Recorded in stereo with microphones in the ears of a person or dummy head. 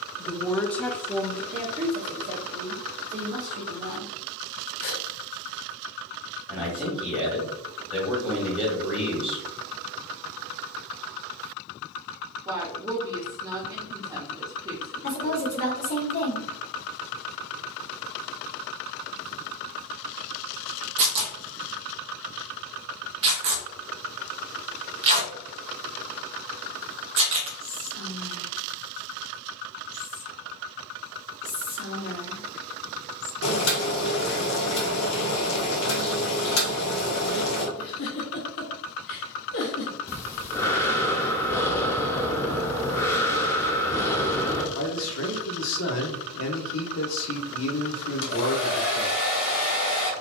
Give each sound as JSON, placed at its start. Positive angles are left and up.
{"t": 0.2, "sound": "a woman speaking", "side_deg": 10, "distance_m": 0.7}
{"t": 1.5, "sound": "a woman speaking", "side_deg": -40, "distance_m": 0.7}
{"t": 4.8, "sound": "a gasp", "side_deg": 60, "distance_m": 2.0}
{"t": 6.5, "sound": "a man speaking", "side_deg": -10, "distance_m": 1.4}
{"t": 12.4, "sound": "a woman speaking", "side_deg": -15, "distance_m": 0.6}
{"t": 15.0, "sound": "a woman speaking", "side_deg": 65, "distance_m": 1.6}
{"t": 21.0, "sound": "tearing paper", "side_deg": -35, "distance_m": 0.7}
{"t": 27.6, "sound": "whispering", "side_deg": 75, "distance_m": 0.8}
{"t": 33.4, "sound": "boiling", "side_deg": 75, "distance_m": 1.0}
{"t": 37.8, "sound": "a giggle", "side_deg": 70, "distance_m": 1.6}
{"t": 40.1, "sound": "breathing", "side_deg": 20, "distance_m": 0.7}
{"t": 44.8, "sound": "a man speaking", "side_deg": 85, "distance_m": 1.0}
{"t": 48.2, "sound": "a hair dryer", "side_deg": 70, "distance_m": 1.2}